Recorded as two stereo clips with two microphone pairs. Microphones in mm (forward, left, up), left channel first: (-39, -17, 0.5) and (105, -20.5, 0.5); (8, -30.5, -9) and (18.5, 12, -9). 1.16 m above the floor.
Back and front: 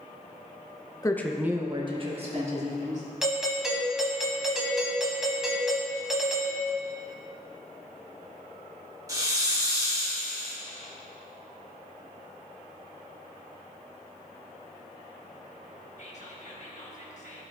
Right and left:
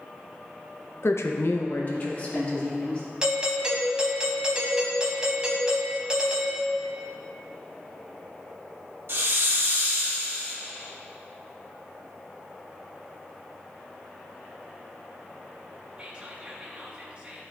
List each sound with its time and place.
1.0 s a woman speaking: 115° right, 0.6 m; by 3.0 s 40° right, 2 m
3.2 s a doorbell: 75° left, 1.0 m
9.1 s a hiss: 60° left, 1.3 m
16.0 s whispering: 140° left, 1.4 m